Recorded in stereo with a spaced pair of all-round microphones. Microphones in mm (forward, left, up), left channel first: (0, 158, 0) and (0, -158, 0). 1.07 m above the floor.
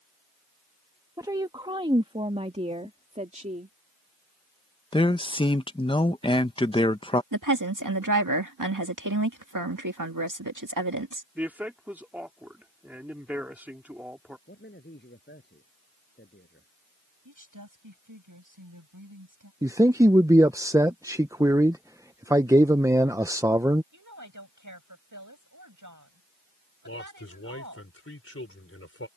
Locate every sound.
1.2 s a woman speaking: 10° right (ahead or behind); by 3.8 s 25° right (ahead or behind)
4.9 s a man speaking: 15° left (ahead or behind)
7.3 s a woman speaking: 75° right (ahead or behind)
11.3 s a man speaking: 5° right (ahead or behind)
14.5 s a man speaking: 35° left (ahead or behind)
17.2 s a woman speaking: 80° right
19.6 s a man speaking: 10° right (ahead or behind)
23.9 s a woman speaking: 70° right (ahead or behind)
26.9 s a man speaking: 45° left (ahead or behind)